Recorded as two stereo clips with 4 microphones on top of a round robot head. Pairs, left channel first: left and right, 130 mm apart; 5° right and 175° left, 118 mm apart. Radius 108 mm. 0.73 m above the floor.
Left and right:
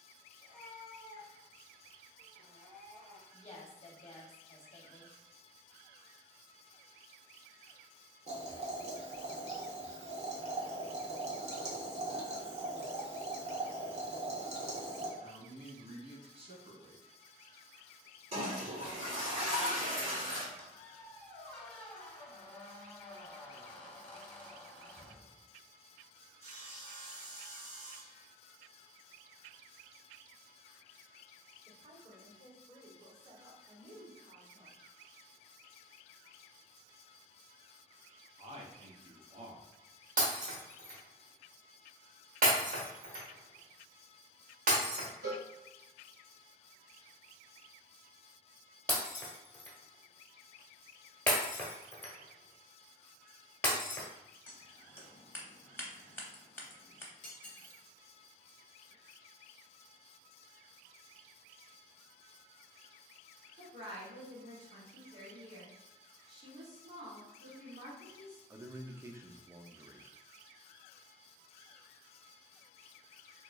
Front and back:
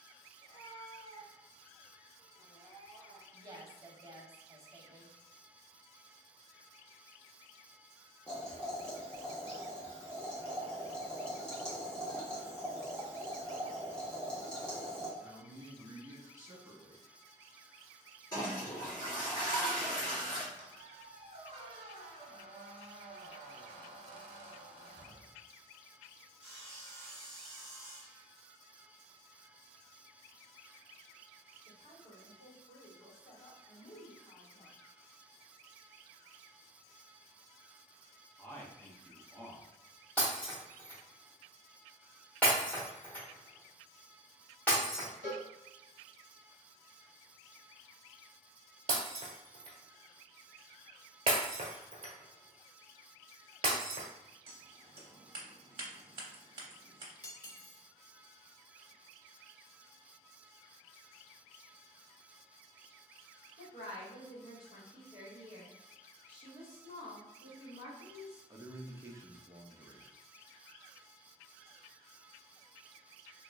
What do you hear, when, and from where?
0.4 s a cat meowing: 60° right, 1.9 m; by 3.2 s 115° right, 1.1 m
3.3 s a woman speaking: 125° left, 1.0 m
8.3 s boiling: 85° right, 1.0 m
15.2 s a man speaking: 115° right, 1.5 m
18.3 s a toilet flushing: 60° right, 1.7 m
20.6 s a squeak: 165° left, 0.9 m
26.4 s sawing: 95° right, 0.6 m
31.6 s a woman speaking: 50° right, 1.9 m
38.4 s a man speaking: 80° right, 0.9 m
40.2 s breaking glass: 85° right, 1.4 m
45.2 s a cowbell: 45° right, 0.8 m
48.9 s breaking glass: 155° left, 0.9 m
54.5 s scissors: 155° left, 0.6 m
57.2 s cutlery clinking: 55° left, 1.1 m
63.6 s a woman speaking: 45° right, 1.6 m
68.5 s a man speaking: 145° right, 0.5 m